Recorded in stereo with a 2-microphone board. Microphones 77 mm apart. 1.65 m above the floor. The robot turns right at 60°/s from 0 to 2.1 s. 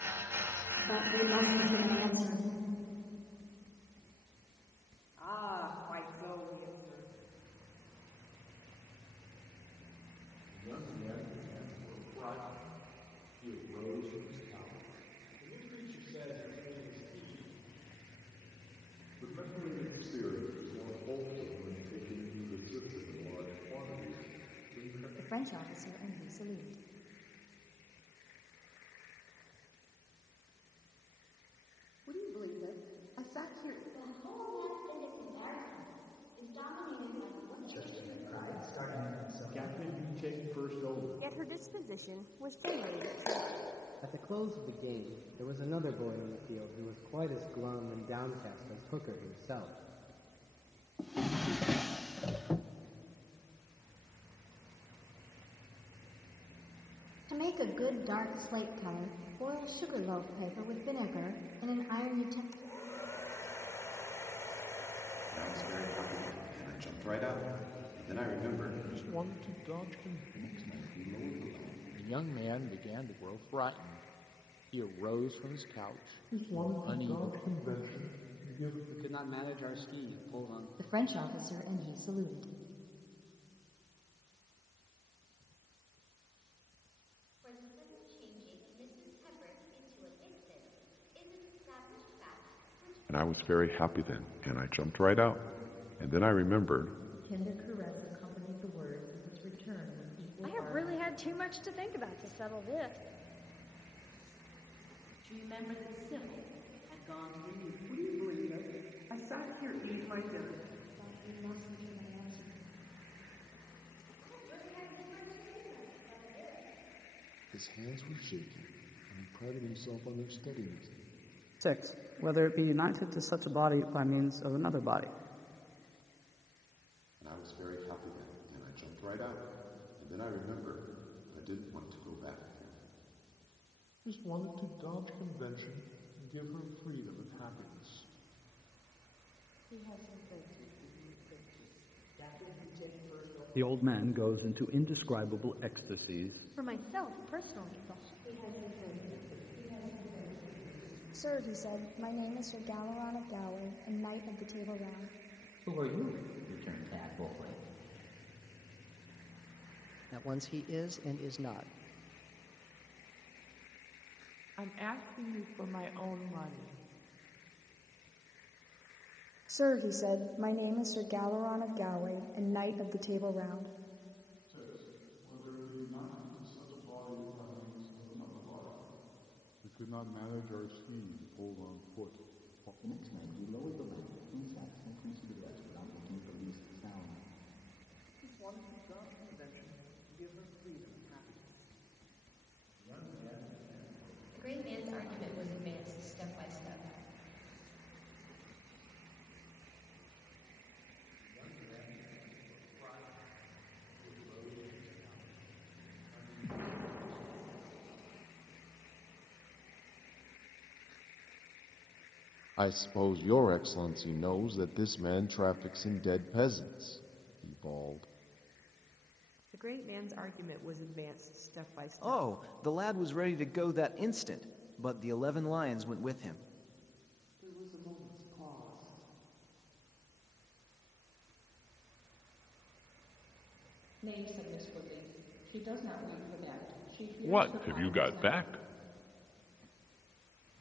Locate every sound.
0.8 s a woman speaking: 125° left, 4 m; by 2.5 s 155° right, 4 m
5.2 s a woman speaking: 30° left (ahead or behind), 3.5 m
10.5 s a man speaking: 20° right (ahead or behind), 5.5 m
15.4 s a man speaking: 80° right, 5 m
19.2 s a man speaking: 20° left (ahead or behind), 4 m
25.2 s a woman speaking: 40° left (ahead or behind), 2 m
32.1 s a woman speaking: 60° left (ahead or behind), 3 m
33.9 s a woman speaking: 75° left (ahead or behind), 8.5 m
37.5 s a man speaking: 65° left (ahead or behind), 8 m
39.5 s a man speaking: 10° right (ahead or behind), 3 m
41.2 s a woman speaking: 35° right (ahead or behind), 0.8 m
42.6 s a clap: 30° left (ahead or behind), 9.5 m
44.0 s a man speaking: 45° right (ahead or behind), 1.1 m
51.0 s a drawer: 5° left (ahead or behind), 0.8 m
57.3 s a woman speaking: 60° right (ahead or behind), 1.7 m
62.5 s a hair dryer: 35° left (ahead or behind), 2.0 m
65.3 s a man speaking: 5° right (ahead or behind), 4.5 m
68.9 s a man speaking: centre (ahead or behind), 1.5 m
70.3 s a man speaking: 85° left, 4 m
72.0 s a man speaking: 70° left (ahead or behind), 0.7 m
76.3 s a man speaking: 65° left (ahead or behind), 2 m
78.9 s a man speaking: 75° left (ahead or behind), 1.7 m
80.8 s a woman speaking: 60° right (ahead or behind), 1.9 m
87.4 s a woman speaking: 10° right (ahead or behind), 7 m
93.1 s a man speaking: 15° left (ahead or behind), 0.6 m
97.1 s a woman speaking: 15° left (ahead or behind), 2.5 m
100.4 s a woman speaking: 10° left (ahead or behind), 1.1 m
105.2 s a woman speaking: 5° left (ahead or behind), 3.5 m
107.9 s a woman speaking: 30° right (ahead or behind), 4 m
110.9 s a woman speaking: 75° right (ahead or behind), 3.5 m
114.2 s a woman speaking: 25° left (ahead or behind), 8.5 m
117.5 s a man speaking: 65° left (ahead or behind), 1.4 m
121.6 s a man speaking: 40° right (ahead or behind), 0.6 m
127.2 s a man speaking: 80° right, 3.5 m
134.1 s a man speaking: 70° left (ahead or behind), 2 m
139.7 s a woman speaking: 75° left (ahead or behind), 3 m
142.2 s a man speaking: 60° left (ahead or behind), 6 m
143.6 s a man speaking: 25° right (ahead or behind), 0.6 m
146.6 s a woman speaking: 10° right (ahead or behind), 1.4 m
148.2 s a woman speaking: 15° left (ahead or behind), 6 m
149.6 s a woman speaking: centre (ahead or behind), 8.5 m
151.1 s a woman speaking: 45° left (ahead or behind), 1.3 m
155.7 s a man speaking: 80° right, 2 m
160.1 s a man speaking: 10° right (ahead or behind), 0.6 m
164.6 s a woman speaking: 15° right (ahead or behind), 1.4 m
169.5 s a woman speaking: 40° right (ahead or behind), 1.1 m
174.5 s a man speaking: 85° left, 9.5 m
179.6 s a man speaking: 70° left (ahead or behind), 1.1 m
182.8 s a man speaking: 75° left (ahead or behind), 2.5 m
188.2 s a man speaking: 35° left (ahead or behind), 3.5 m
192.7 s a man speaking: 40° right (ahead or behind), 10 m
194.3 s a woman speaking: 10° right (ahead or behind), 7 m
201.2 s a man speaking: 85° right, 9.5 m
206.4 s an explosion: 20° right (ahead or behind), 0.9 m
212.6 s a man speaking: 75° left (ahead or behind), 0.5 m
219.5 s a woman speaking: 35° right (ahead or behind), 1.2 m
222.0 s a man speaking: 5° left (ahead or behind), 0.6 m
227.4 s a woman speaking: 65° right (ahead or behind), 3.5 m
234.0 s a woman speaking: 65° right (ahead or behind), 3 m
237.2 s a man speaking: 15° left (ahead or behind), 0.5 m